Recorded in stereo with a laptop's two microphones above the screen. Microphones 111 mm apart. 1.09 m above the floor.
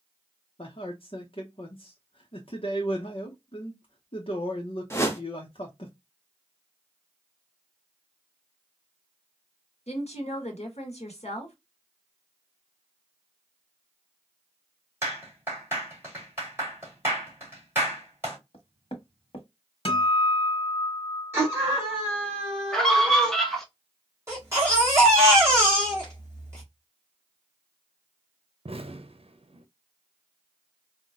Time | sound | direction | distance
0.6 | a man speaking | 55° left (ahead or behind) | 0.7 m
4.9 | a whoosh | 25° left (ahead or behind) | 0.8 m
9.9 | a woman speaking | 75° left (ahead or behind) | 1.5 m
15.0 | a clap | 20° right (ahead or behind) | 2 m
18.5 | knocking | 60° left (ahead or behind) | 1.5 m
19.9 | a guitar | 55° left (ahead or behind) | 1.7 m
21.3 | a scream | 20° right (ahead or behind) | 2.5 m
22.7 | a scream | 5° left (ahead or behind) | 0.6 m
24.3 | a baby crying | 25° right (ahead or behind) | 1.6 m
28.6 | an explosion | 60° right (ahead or behind) | 0.6 m